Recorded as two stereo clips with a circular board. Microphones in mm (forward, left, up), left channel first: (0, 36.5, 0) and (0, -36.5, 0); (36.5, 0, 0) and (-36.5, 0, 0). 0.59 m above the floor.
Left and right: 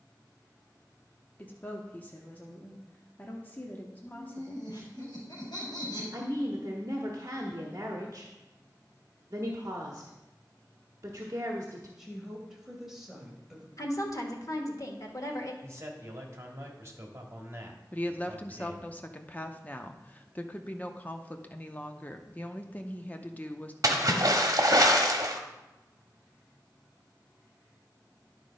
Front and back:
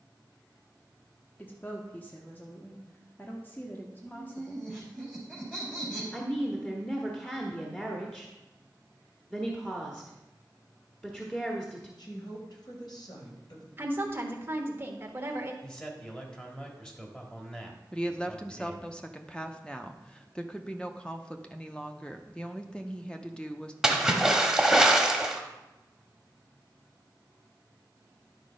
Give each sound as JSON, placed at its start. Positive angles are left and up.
{"t": 1.4, "sound": "a woman speaking", "azimuth_deg": 45, "distance_m": 1.0}
{"t": 4.0, "sound": "laughter", "azimuth_deg": 75, "distance_m": 4.0}
{"t": 6.1, "sound": "a woman speaking", "azimuth_deg": -70, "distance_m": 1.2}
{"t": 12.0, "sound": "a woman speaking", "azimuth_deg": -5, "distance_m": 2.5}
{"t": 13.8, "sound": "a woman speaking", "azimuth_deg": 120, "distance_m": 1.3}
{"t": 15.6, "sound": "a man speaking", "azimuth_deg": -70, "distance_m": 1.5}
{"t": 17.9, "sound": "a woman speaking", "azimuth_deg": 60, "distance_m": 0.6}
{"t": 23.8, "sound": "a splash", "azimuth_deg": -95, "distance_m": 1.1}